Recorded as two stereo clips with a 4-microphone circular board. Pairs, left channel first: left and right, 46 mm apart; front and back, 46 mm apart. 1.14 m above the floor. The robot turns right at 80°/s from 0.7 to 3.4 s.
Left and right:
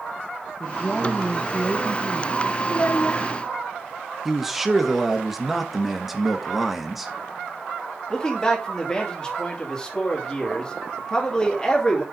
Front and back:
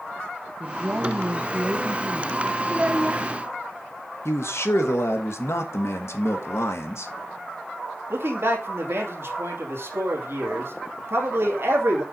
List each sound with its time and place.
0.6 s a woman speaking: 130° left, 1.0 m; by 2.4 s 95° right, 1.0 m
2.7 s a child speaking: 105° left, 0.6 m; by 3.3 s 155° left, 0.6 m
4.2 s a man speaking: 5° right, 1.2 m
8.1 s a man speaking: 160° left, 2.5 m